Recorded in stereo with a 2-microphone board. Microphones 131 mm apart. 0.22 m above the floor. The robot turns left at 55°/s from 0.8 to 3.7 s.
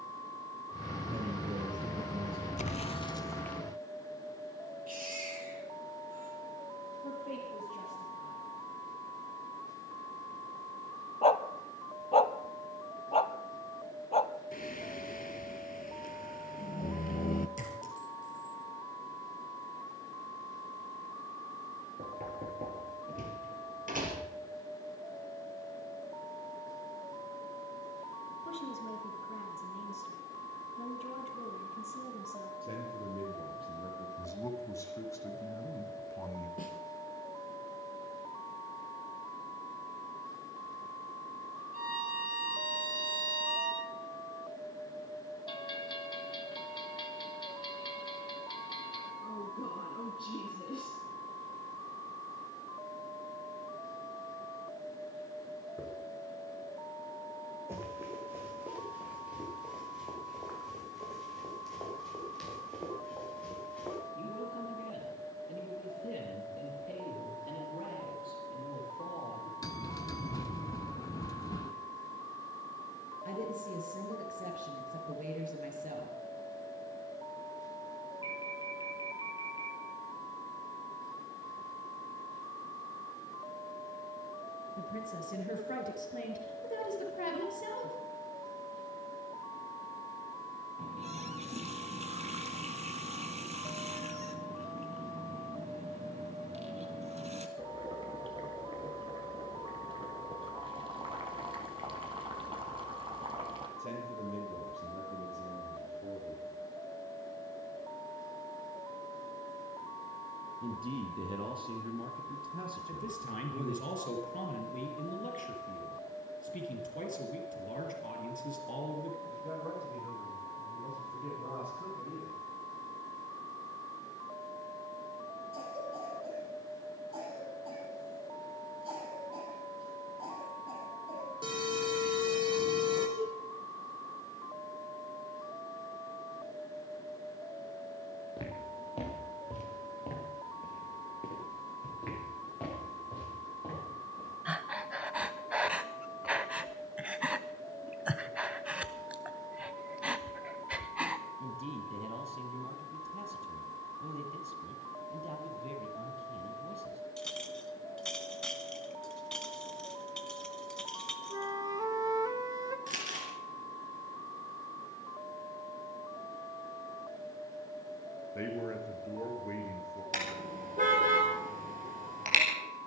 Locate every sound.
1.1 s a man speaking: 30° right, 9 m; by 2.5 s 110° right, 9 m
2.6 s an explosion: 65° left, 0.5 m; by 3.6 s 5° left, 0.5 m
4.9 s a baby crying: 75° right (ahead or behind), 6 m
7.0 s a woman speaking: 60° left (ahead or behind), 3.5 m
11.2 s a dog barking: 45° left (ahead or behind), 0.6 m
14.5 s singing: 80° left, 0.8 m
17.6 s a clink: 70° left (ahead or behind), 3 m
22.0 s knocking: 80° right, 3.5 m
28.4 s a woman speaking: 50° left (ahead or behind), 3.5 m
32.6 s a man speaking: 40° right (ahead or behind), 4.5 m
34.2 s a man speaking: 20° left (ahead or behind), 2 m
36.6 s a snare drum: 70° left (ahead or behind), 2 m
41.7 s a violin: 75° right (ahead or behind), 5.5 m
45.5 s a bell: 35° left (ahead or behind), 1.5 m
49.2 s a woman speaking: 35° left (ahead or behind), 2 m
55.8 s a hiss: 5° right (ahead or behind), 5.5 m
57.7 s running footsteps: 20° right (ahead or behind), 5 m; by 64.0 s 10° left (ahead or behind), 7 m
64.2 s a man speaking: 75° left (ahead or behind), 5 m
69.6 s a bell: 25° left (ahead or behind), 1.2 m
73.2 s a woman speaking: 70° right (ahead or behind), 3.5 m
78.2 s an alarm: 35° left (ahead or behind), 2.0 m
84.8 s a woman speaking: 70° left (ahead or behind), 4 m
90.8 s a running tap: 50° right (ahead or behind), 1.3 m
97.6 s boiling: 40° right (ahead or behind), 2.5 m
103.8 s a man speaking: 55° right (ahead or behind), 5 m
110.6 s a man speaking: 35° right (ahead or behind), 3 m
112.9 s a man speaking: 70° left (ahead or behind), 3 m
119.3 s a man speaking: 10° right (ahead or behind), 9 m
125.5 s a cough: 45° right (ahead or behind), 8.5 m
131.4 s an alarm: 35° right (ahead or behind), 3 m
133.2 s a cowbell: 25° right (ahead or behind), 7.5 m
138.4 s footsteps: 35° left (ahead or behind), 3.5 m; by 141.9 s 75° left (ahead or behind), 4.5 m
142.0 s footsteps: 10° left (ahead or behind), 10 m; by 144.3 s 20° left (ahead or behind), 10 m
144.4 s breathing: 10° right (ahead or behind), 0.8 m
151.4 s a man speaking: 50° right (ahead or behind), 2 m
157.2 s a clink: 5° left (ahead or behind), 1.4 m
161.3 s a flute: 30° right (ahead or behind), 0.6 m
162.9 s crumpling: 70° right (ahead or behind), 3.5 m
168.3 s a man speaking: 20° left (ahead or behind), 3 m
170.1 s a car horn: 70° right (ahead or behind), 3.5 m